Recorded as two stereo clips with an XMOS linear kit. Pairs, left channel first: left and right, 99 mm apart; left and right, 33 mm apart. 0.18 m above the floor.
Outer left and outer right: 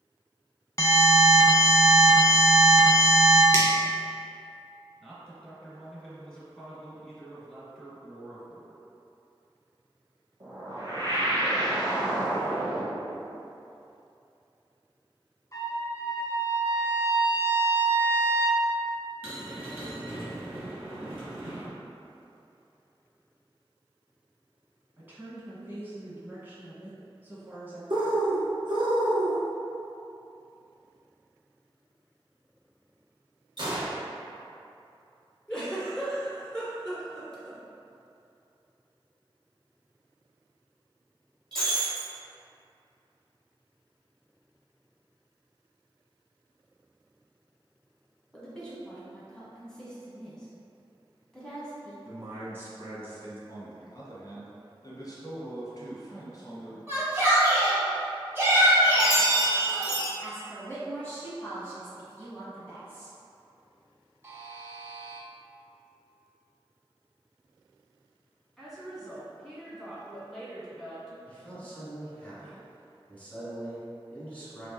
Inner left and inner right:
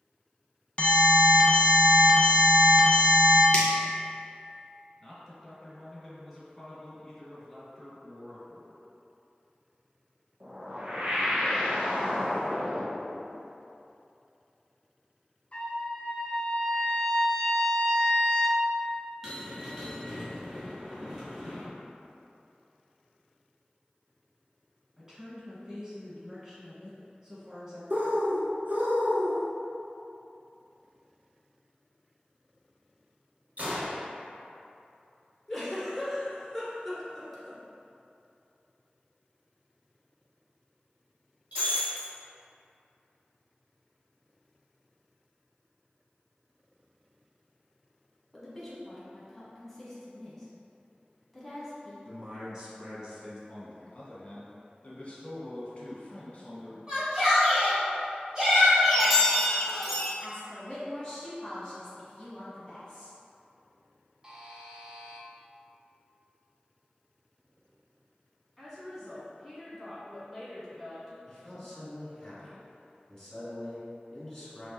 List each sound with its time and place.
0.8 s an alarm: 30° left (ahead or behind), 0.9 m
3.5 s a finger snap: 25° left (ahead or behind), 1.3 m
5.0 s a man speaking: 5° left (ahead or behind), 2.0 m
10.4 s a whoosh: 45° right (ahead or behind), 1.2 m
15.5 s a trumpet: 35° left (ahead or behind), 0.6 m
19.2 s a bell: 20° right (ahead or behind), 2.0 m
25.0 s a woman speaking: 20° right (ahead or behind), 1.6 m
27.9 s a bird: 60° right (ahead or behind), 1.0 m
33.6 s a gunshot: 55° right (ahead or behind), 1.5 m
35.5 s a giggle: 10° left (ahead or behind), 1.5 m
41.5 s breaking glass: 55° right (ahead or behind), 2.0 m
48.3 s a woman speaking: 10° left (ahead or behind), 1.3 m
52.0 s a man speaking: 25° right (ahead or behind), 1.2 m
53.5 s a man speaking: 40° left (ahead or behind), 1.4 m
56.9 s a shout: 25° right (ahead or behind), 1.8 m
58.9 s a chime: 15° right (ahead or behind), 1.5 m
60.2 s a woman speaking: 20° left (ahead or behind), 1.2 m
64.2 s a buzzer: 25° right (ahead or behind), 0.6 m
68.6 s a woman speaking: centre (ahead or behind), 1.8 m
71.3 s a man speaking: 15° left (ahead or behind), 2.0 m